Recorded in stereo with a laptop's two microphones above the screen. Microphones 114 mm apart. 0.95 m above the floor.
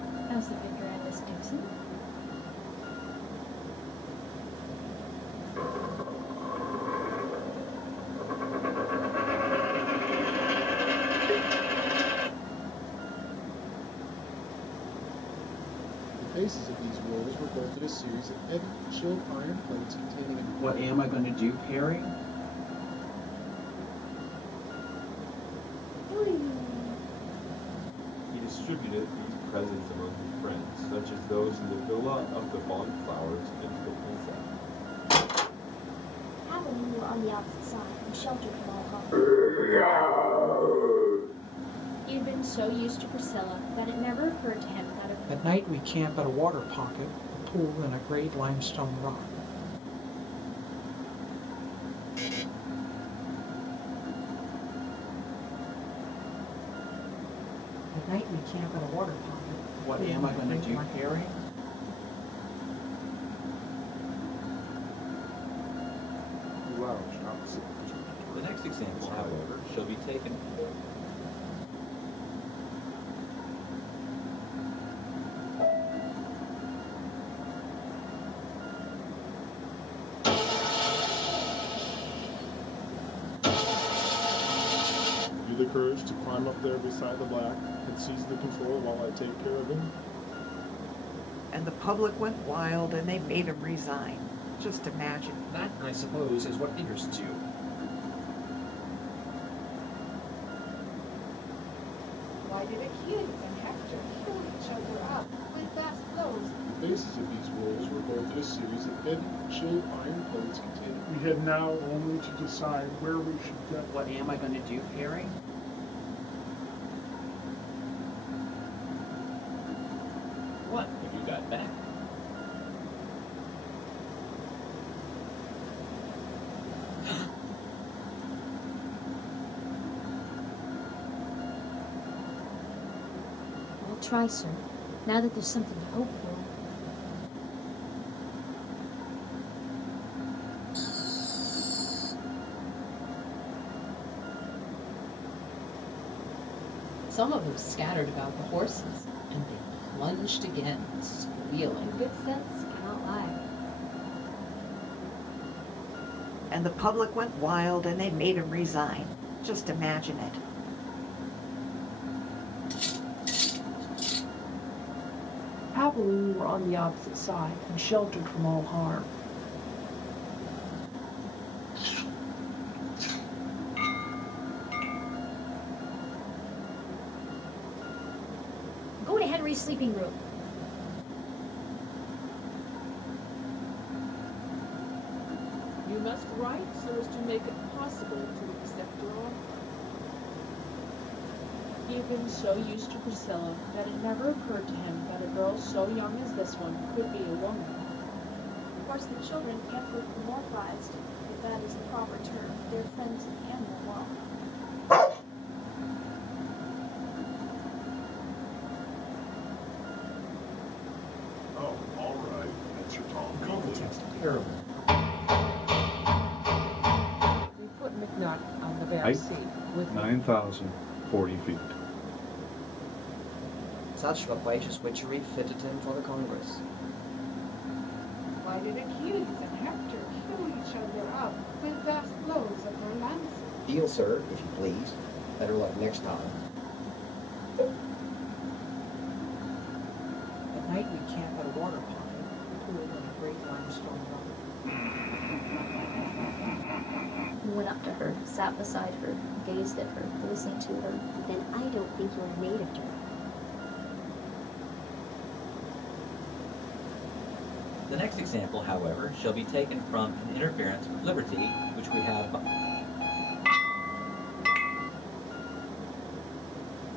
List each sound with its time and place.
0.3 s a woman speaking: 20° left (ahead or behind), 1.2 m
5.6 s a dropped coin: 25° right (ahead or behind), 0.9 m
11.3 s tapping: 35° right (ahead or behind), 0.9 m
16.1 s a man speaking: 40° right (ahead or behind), 0.7 m
20.6 s a woman speaking: 40° left (ahead or behind), 1.1 m
26.1 s a child speaking: 35° left (ahead or behind), 1.2 m
28.3 s a man speaking: 55° left (ahead or behind), 1.5 m
35.1 s a door slam: 55° left (ahead or behind), 1.5 m
36.5 s a woman speaking: 50° left (ahead or behind), 1.6 m
39.1 s a scream: 50° left (ahead or behind), 1.3 m
42.1 s a woman speaking: 50° left (ahead or behind), 1.0 m
45.3 s a man speaking: 50° right (ahead or behind), 0.6 m
52.2 s a buzzer: 25° left (ahead or behind), 0.6 m
57.9 s a man speaking: 30° left (ahead or behind), 0.6 m
59.9 s a woman speaking: 60° left (ahead or behind), 1.0 m
66.7 s a man speaking: 20° right (ahead or behind), 0.5 m
68.3 s a man speaking: 50° left (ahead or behind), 0.9 m
70.6 s a cowbell: 5° left (ahead or behind), 0.7 m
75.6 s a piano: 55° left (ahead or behind), 1.5 m
80.2 s sawing: 45° left (ahead or behind), 1.3 m
85.4 s a man speaking: 45° left (ahead or behind), 0.5 m
91.5 s a woman speaking: 15° right (ahead or behind), 0.6 m
95.5 s a man speaking: 15° right (ahead or behind), 0.9 m
102.4 s a woman speaking: 45° left (ahead or behind), 1.3 m
106.6 s a man speaking: 65° left (ahead or behind), 1.1 m
111.1 s a man speaking: 35° left (ahead or behind), 1.5 m
113.9 s a woman speaking: 10° left (ahead or behind), 0.8 m
120.7 s a man speaking: 50° left (ahead or behind), 0.5 m
127.0 s a gasp: 30° left (ahead or behind), 0.8 m
133.8 s a woman speaking: 35° left (ahead or behind), 0.6 m
140.7 s laughter: 15° left (ahead or behind), 0.9 m
147.1 s a woman speaking: 45° left (ahead or behind), 1.6 m
151.8 s a woman speaking: 45° left (ahead or behind), 1.3 m
156.5 s a woman speaking: 20° right (ahead or behind), 0.6 m
162.7 s cutlery clinking: 15° left (ahead or behind), 0.8 m
165.7 s a woman speaking: 15° left (ahead or behind), 1.0 m
171.8 s chewing: 60° left (ahead or behind), 1.3 m
173.8 s a clink: 70° left (ahead or behind), 0.6 m
179.0 s a woman speaking: 25° right (ahead or behind), 0.8 m
185.8 s a woman speaking: 45° left (ahead or behind), 0.8 m
191.9 s a woman speaking: 60° left (ahead or behind), 1.4 m
198.9 s a woman speaking: 50° left (ahead or behind), 1.6 m
204.9 s a dog barking: 20° left (ahead or behind), 0.7 m
211.6 s a man speaking: 25° right (ahead or behind), 1.2 m
213.3 s a man speaking: 55° left (ahead or behind), 1.1 m
214.9 s hammering: 50° left (ahead or behind), 1.6 m
217.6 s a woman speaking: 40° right (ahead or behind), 0.6 m
219.0 s a man speaking: 15° left (ahead or behind), 0.5 m
224.0 s a man speaking: 50° right (ahead or behind), 0.6 m
228.4 s a woman speaking: 55° left (ahead or behind), 1.5 m
233.7 s a man speaking: 80° left, 1.1 m
237.6 s a cowbell: 65° left (ahead or behind), 0.5 m
240.5 s a man speaking: 30° left (ahead or behind), 1.1 m
244.6 s laughter: 40° left (ahead or behind), 1.2 m
247.4 s a woman speaking: 25° right (ahead or behind), 0.9 m
251.2 s a woman speaking: 55° left (ahead or behind), 0.6 m
257.9 s a man speaking: 65° left (ahead or behind), 1.0 m
261.4 s an alarm clock: 60° left (ahead or behind), 1.5 m
263.4 s a clink: 10° right (ahead or behind), 0.7 m